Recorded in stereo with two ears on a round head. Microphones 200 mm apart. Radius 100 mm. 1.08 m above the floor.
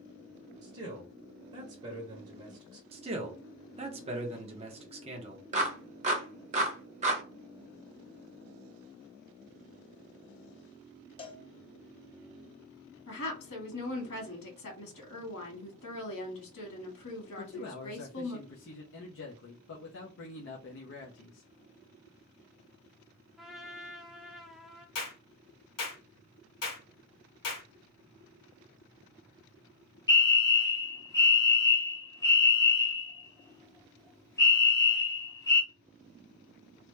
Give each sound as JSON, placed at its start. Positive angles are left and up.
{"t": 0.6, "sound": "a man speaking", "side_deg": -30, "distance_m": 1.0}
{"t": 2.9, "sound": "a man speaking", "side_deg": -25, "distance_m": 0.8}
{"t": 5.5, "sound": "a clap", "side_deg": -30, "distance_m": 0.8}
{"t": 11.2, "sound": "a cowbell", "side_deg": 25, "distance_m": 0.6}
{"t": 13.1, "sound": "a woman speaking", "side_deg": 65, "distance_m": 1.5}
{"t": 17.4, "sound": "a man speaking", "side_deg": 55, "distance_m": 0.6}
{"t": 23.4, "sound": "a trumpet", "side_deg": 0, "distance_m": 0.8}
{"t": 24.9, "sound": "a clap", "side_deg": 75, "distance_m": 1.6}
{"t": 30.1, "sound": "a fire alarm", "side_deg": 15, "distance_m": 1.0}